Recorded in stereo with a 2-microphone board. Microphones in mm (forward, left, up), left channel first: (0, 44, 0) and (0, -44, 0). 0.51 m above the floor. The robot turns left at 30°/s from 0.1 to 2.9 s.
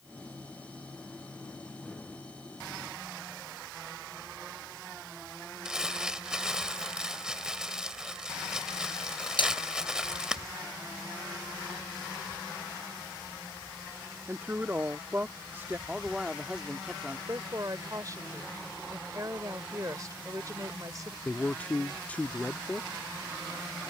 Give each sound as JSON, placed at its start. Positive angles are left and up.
{"t": 5.7, "sound": "crumpling", "side_deg": -5}
{"t": 9.4, "sound": "frying", "side_deg": 70}
{"t": 14.3, "sound": "a woman speaking", "side_deg": -25}
{"t": 15.9, "sound": "a man speaking", "side_deg": -10}
{"t": 17.3, "sound": "a woman speaking", "side_deg": -45}
{"t": 21.2, "sound": "a man speaking", "side_deg": 15}